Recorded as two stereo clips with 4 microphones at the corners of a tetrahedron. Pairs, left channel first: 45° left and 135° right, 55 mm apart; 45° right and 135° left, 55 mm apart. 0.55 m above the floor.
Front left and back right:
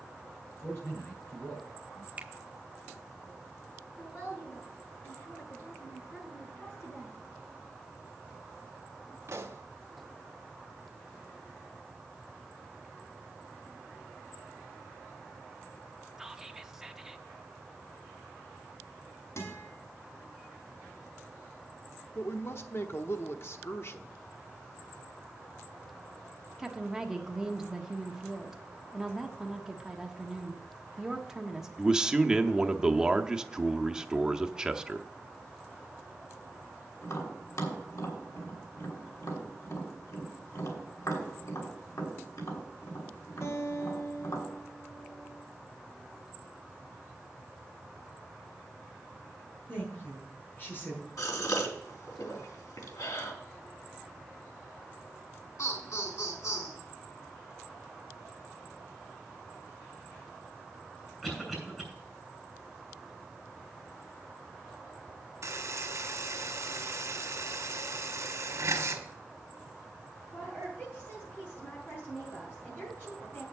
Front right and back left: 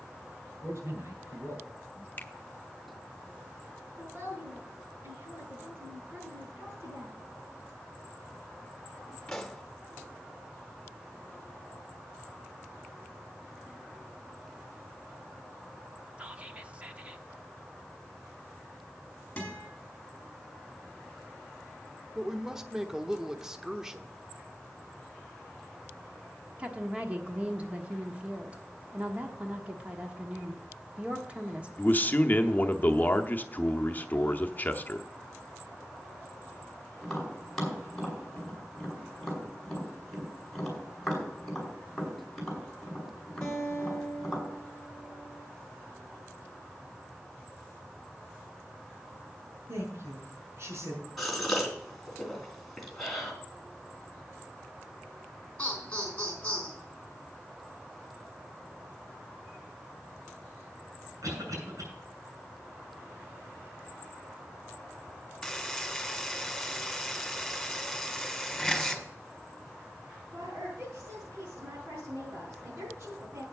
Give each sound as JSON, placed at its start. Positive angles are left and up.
{"t": 0.6, "sound": "a man speaking", "azimuth_deg": 95, "distance_m": 6.5}
{"t": 2.2, "sound": "a finger snap", "azimuth_deg": -80, "distance_m": 1.1}
{"t": 4.0, "sound": "a woman speaking", "azimuth_deg": 90, "distance_m": 8.0}
{"t": 9.3, "sound": "a pop", "azimuth_deg": -125, "distance_m": 1.2}
{"t": 16.2, "sound": "whispering", "azimuth_deg": 150, "distance_m": 0.7}
{"t": 19.4, "sound": "a guitar", "azimuth_deg": 20, "distance_m": 4.0}
{"t": 22.1, "sound": "a woman speaking", "azimuth_deg": 55, "distance_m": 0.9}
{"t": 26.6, "sound": "a woman speaking", "azimuth_deg": 150, "distance_m": 1.3}
{"t": 31.8, "sound": "a man speaking", "azimuth_deg": -65, "distance_m": 0.7}
{"t": 37.0, "sound": "tapping", "azimuth_deg": 40, "distance_m": 4.5}
{"t": 43.4, "sound": "a guitar", "azimuth_deg": 30, "distance_m": 4.0}
{"t": 49.7, "sound": "a woman speaking", "azimuth_deg": 100, "distance_m": 5.0}
{"t": 51.2, "sound": "a gasp", "azimuth_deg": 40, "distance_m": 3.0}
{"t": 55.6, "sound": "laughter", "azimuth_deg": 30, "distance_m": 4.0}
{"t": 61.2, "sound": "a cough", "azimuth_deg": 130, "distance_m": 7.5}
{"t": 65.4, "sound": "a buzzer", "azimuth_deg": -130, "distance_m": 1.8}
{"t": 70.3, "sound": "a woman speaking", "azimuth_deg": 100, "distance_m": 5.5}